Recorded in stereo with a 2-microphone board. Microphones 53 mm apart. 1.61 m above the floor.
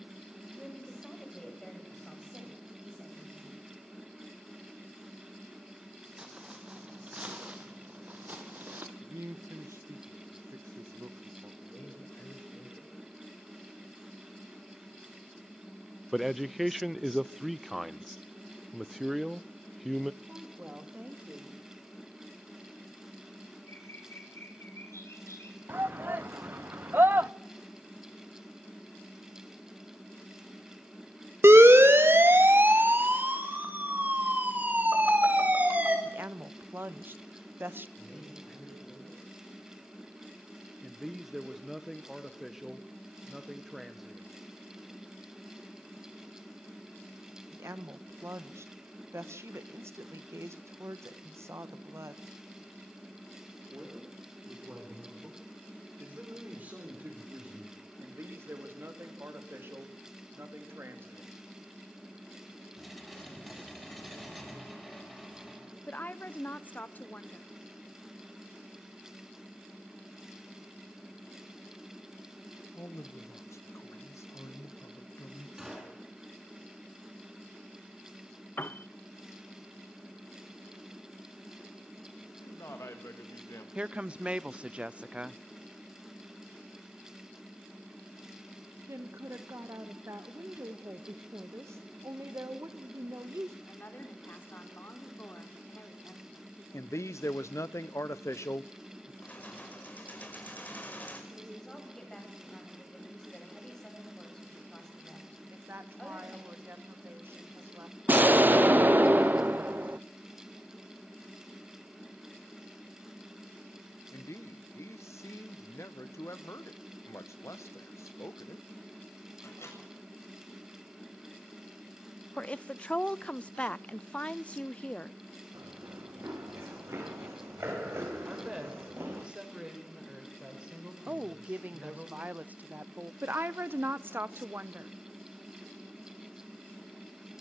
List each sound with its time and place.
0.5 s a woman speaking: 20° left (ahead or behind), 7 m; by 3.7 s 10° right (ahead or behind), 9 m
6.2 s footsteps: 20° right (ahead or behind), 2.5 m; by 8.9 s 45° right (ahead or behind), 2.5 m
9.0 s a man speaking: 75° right (ahead or behind), 1.3 m
11.6 s a man speaking: 55° left (ahead or behind), 7 m
16.1 s a man speaking: centre (ahead or behind), 0.5 m
20.2 s a woman speaking: 30° right (ahead or behind), 3 m
23.7 s a bird: 85° left, 4.5 m
25.7 s a shout: 50° right (ahead or behind), 0.8 m
31.4 s a siren: 65° right (ahead or behind), 2 m; by 36.0 s 35° right (ahead or behind), 6 m
36.0 s a woman speaking: 50° right (ahead or behind), 1.0 m
38.0 s a man speaking: 15° left (ahead or behind), 10 m
40.8 s a man speaking: 5° right (ahead or behind), 1.3 m
47.5 s a woman speaking: 70° right (ahead or behind), 1.4 m
53.7 s a man speaking: 40° right (ahead or behind), 5 m
58.0 s a man speaking: 60° right (ahead or behind), 3.5 m
62.8 s dishes clattering: centre (ahead or behind), 8 m
65.9 s a woman speaking: 40° left (ahead or behind), 1.0 m
72.8 s a man speaking: 80° left, 1.6 m
75.6 s a gunshot: 10° right (ahead or behind), 7.5 m
78.6 s a piano: 50° left (ahead or behind), 0.6 m
82.4 s a man speaking: 80° left, 2.5 m
83.8 s a woman speaking: 25° right (ahead or behind), 0.7 m
88.9 s a woman speaking: 75° right (ahead or behind), 1.4 m
93.7 s a woman speaking: 50° left (ahead or behind), 3.5 m
96.7 s a man speaking: 80° left, 0.9 m
99.2 s keys jangling: 35° left (ahead or behind), 5 m
101.3 s a woman speaking: 15° left (ahead or behind), 9 m
105.5 s a woman speaking: 50° right (ahead or behind), 2.5 m
108.1 s an explosion: 40° right (ahead or behind), 0.7 m
114.1 s a man speaking: 75° left (ahead or behind), 1.1 m
119.4 s a microwave: 70° left (ahead or behind), 7.5 m
122.4 s a woman speaking: 25° left (ahead or behind), 0.5 m
125.5 s running footsteps: 70° right (ahead or behind), 5.5 m; by 129.3 s 50° right (ahead or behind), 5 m
128.3 s a woman speaking: 25° right (ahead or behind), 6.5 m
131.1 s a woman speaking: 35° right (ahead or behind), 0.6 m
133.2 s a woman speaking: 45° right (ahead or behind), 0.9 m